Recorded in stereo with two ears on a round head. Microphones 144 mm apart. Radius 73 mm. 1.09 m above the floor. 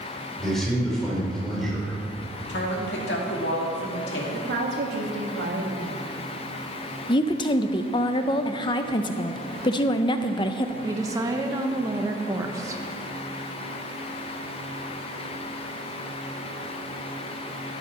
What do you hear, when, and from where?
0.4 s a man speaking: centre (ahead or behind), 4.5 m
2.5 s a woman speaking: 80° left, 2.5 m
4.3 s a woman speaking: 80° right, 1.6 m
7.1 s a woman speaking: 30° left (ahead or behind), 0.6 m
10.8 s a woman speaking: 20° right (ahead or behind), 1.1 m